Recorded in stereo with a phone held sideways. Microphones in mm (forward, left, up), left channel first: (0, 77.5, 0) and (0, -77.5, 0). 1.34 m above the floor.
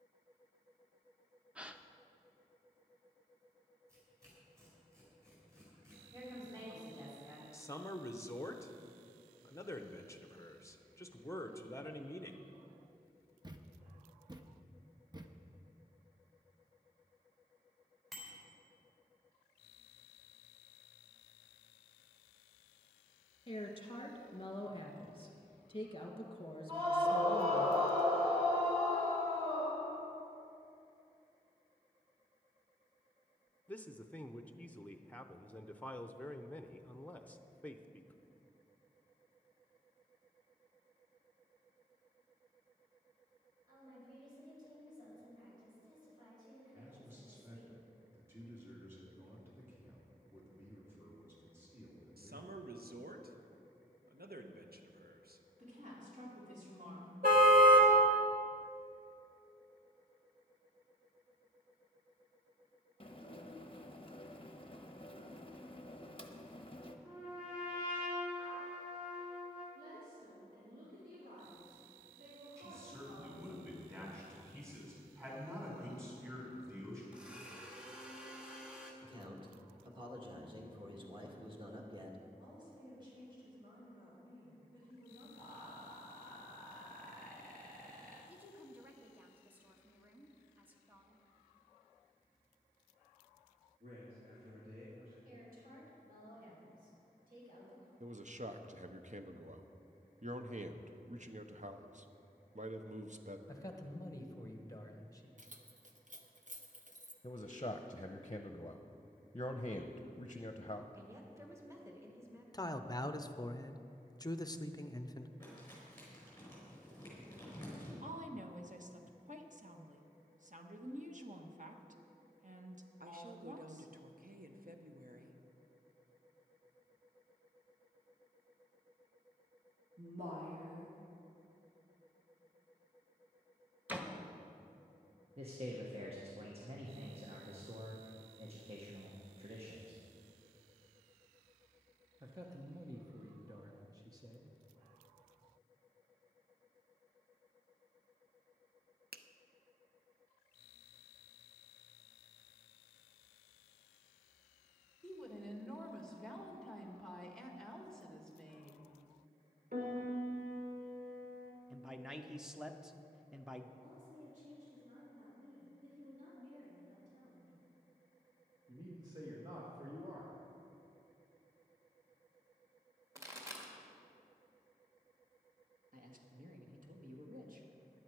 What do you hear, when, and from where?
1.6 s a gasp: 10° right (ahead or behind), 0.6 m
3.9 s tearing paper: 20° right (ahead or behind), 5.5 m
6.1 s a woman speaking: 25° right (ahead or behind), 4.5 m
7.5 s a man speaking: 20° left (ahead or behind), 0.9 m
13.4 s a thud: 25° right (ahead or behind), 0.7 m
18.1 s a bicycle bell: centre (ahead or behind), 3.5 m
23.5 s a woman speaking: 35° left (ahead or behind), 1.7 m
26.7 s a scream: 35° right (ahead or behind), 6 m
33.7 s a man speaking: 10° left (ahead or behind), 0.6 m
43.7 s a woman speaking: 25° right (ahead or behind), 5 m
46.7 s a man speaking: 15° right (ahead or behind), 2.5 m
52.2 s a man speaking: 80° right, 1.1 m
55.6 s a woman speaking: 55° right (ahead or behind), 4 m
57.2 s a car horn: 70° right (ahead or behind), 2 m
63.0 s dishes clattering: 35° left (ahead or behind), 1.0 m
67.0 s a trumpet: 10° right (ahead or behind), 4.5 m
69.8 s a woman speaking: 80° right, 3.5 m
72.6 s a man speaking: 20° right (ahead or behind), 5.5 m
77.1 s a blender: 5° right (ahead or behind), 1.9 m
79.0 s a man speaking: 30° right (ahead or behind), 2.0 m
82.4 s a woman speaking: 30° right (ahead or behind), 5.5 m
85.4 s a rattle: 60° right (ahead or behind), 4 m
88.3 s a woman speaking: 10° right (ahead or behind), 1.4 m
93.8 s a man speaking: 70° right (ahead or behind), 3 m
95.2 s a woman speaking: 70° right (ahead or behind), 5.5 m
98.0 s a man speaking: 50° right (ahead or behind), 0.8 m
103.5 s a man speaking: 20° left (ahead or behind), 1.3 m
105.4 s keys jangling: 55° right (ahead or behind), 0.9 m
107.2 s a man speaking: 30° left (ahead or behind), 0.7 m
110.9 s a woman speaking: 20° right (ahead or behind), 1.7 m
112.5 s a man speaking: 25° left (ahead or behind), 0.7 m
115.4 s crumpling: 15° left (ahead or behind), 5 m
118.0 s a woman speaking: 55° right (ahead or behind), 1.2 m
123.0 s a woman speaking: 65° right (ahead or behind), 1.1 m
130.0 s a woman speaking: 45° right (ahead or behind), 1.5 m
133.9 s a door slam: 10° right (ahead or behind), 1.3 m
135.4 s a man speaking: 40° right (ahead or behind), 1.3 m
142.2 s a man speaking: 25° right (ahead or behind), 1.1 m
149.1 s a finger snap: 90° right, 0.5 m
155.0 s a woman speaking: 5° left (ahead or behind), 1.8 m
159.7 s a piano: 70° right (ahead or behind), 2 m
161.7 s a man speaking: 5° right (ahead or behind), 1.0 m
163.8 s a woman speaking: 50° right (ahead or behind), 3.5 m
168.7 s a man speaking: 25° right (ahead or behind), 1.6 m
173.2 s a pop: 20° right (ahead or behind), 1.8 m
175.9 s a man speaking: 60° right (ahead or behind), 1.7 m